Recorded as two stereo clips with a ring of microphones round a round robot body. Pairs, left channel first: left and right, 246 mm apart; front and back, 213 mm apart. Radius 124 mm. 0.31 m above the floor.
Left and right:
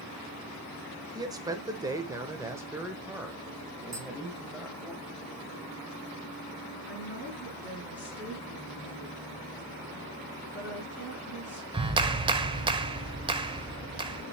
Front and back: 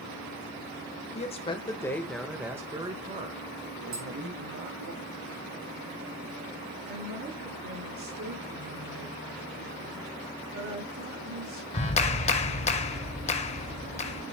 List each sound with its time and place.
1.1 s a man speaking: 25° right, 1.2 m; by 4.9 s straight behind, 1.8 m
3.9 s tapping: 150° right, 2.5 m
6.9 s a woman speaking: 175° right, 4 m
11.7 s a clap: 35° right, 0.8 m